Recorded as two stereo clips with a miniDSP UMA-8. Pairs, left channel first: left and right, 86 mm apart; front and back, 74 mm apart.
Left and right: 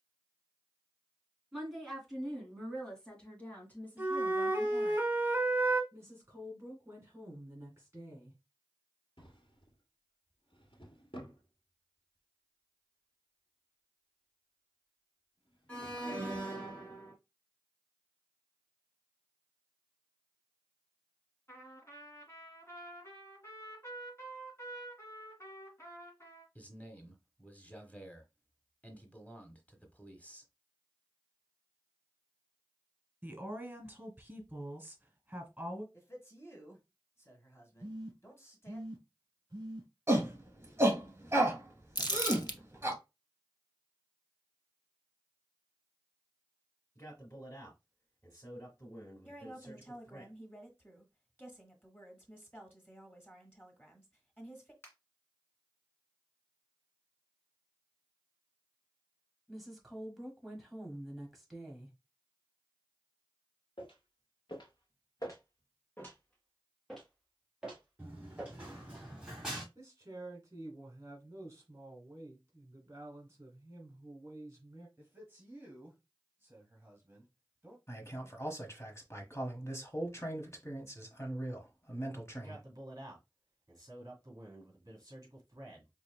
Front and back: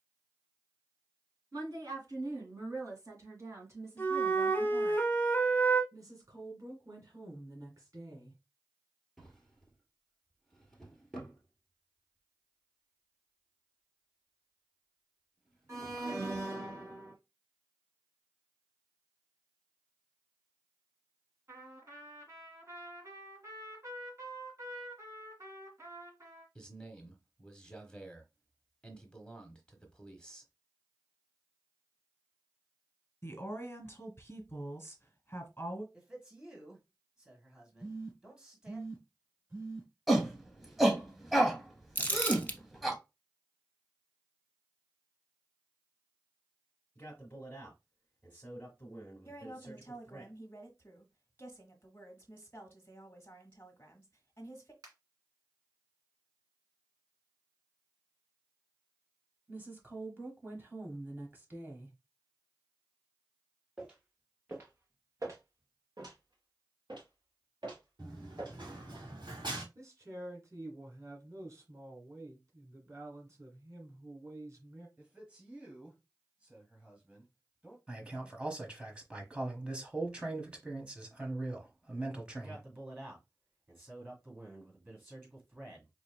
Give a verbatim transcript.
Monday afternoon, Marilla sent her down to Missus Lynde's on the porch. Missus Colebrook went home the next day. His name was Javert, and he belonged to the police. The Oriental peoples have always... If it's you, said her husband, don't stand... He got the bullet out and sewed up the wound with Peering open the telegram, thread. He read it through, guessing at the words, misspelled as they always are in telegrams, and his face... Missus Colebrook went home the next day. This charity will have no small weight in the balance of him who weighs mer- If it's you, said her husband, don't... I account for all such facts by calling this whole train of experiences unreal, a mental train. He got the bullet out and sewed up the wound with a bit of surgical thread,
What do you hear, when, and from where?
1.5 s a woman speaking: 175° right, 2.5 m; by 5.0 s 115° left, 1.7 m
4.0 s a flute: 40° right, 0.9 m
5.9 s a woman speaking: 145° right, 2 m
9.2 s a drawer: 85° left, 1.4 m
15.7 s an alarm: 155° left, 2 m
21.5 s a trumpet: 140° left, 1.8 m
26.6 s a man speaking: 55° left, 0.9 m
33.2 s a woman speaking: 30° right, 1.1 m
35.9 s a man speaking: 110° left, 1.7 m
37.8 s a phone buzzing: 130° right, 2 m
40.1 s a shout: 95° right, 1.8 m
42.0 s crumpling: 65° left, 0.8 m
47.0 s a man speaking: 50° left, 1.3 m
49.2 s a woman speaking: 40° left, 1.3 m
54.8 s a finger snap: 150° left, 1.7 m
59.5 s a woman speaking: straight behind, 1.3 m
63.8 s footsteps: 100° left, 1.7 m; by 68.6 s 165° right, 2.5 m
68.0 s running footsteps: 160° right, 3 m; by 69.7 s 175° right, 2 m
69.8 s a man speaking: 140° right, 1.8 m
75.0 s a man speaking: 125° right, 1.7 m
77.9 s a man speaking: 115° left, 1.1 m
82.4 s a man speaking: 125° right, 2.5 m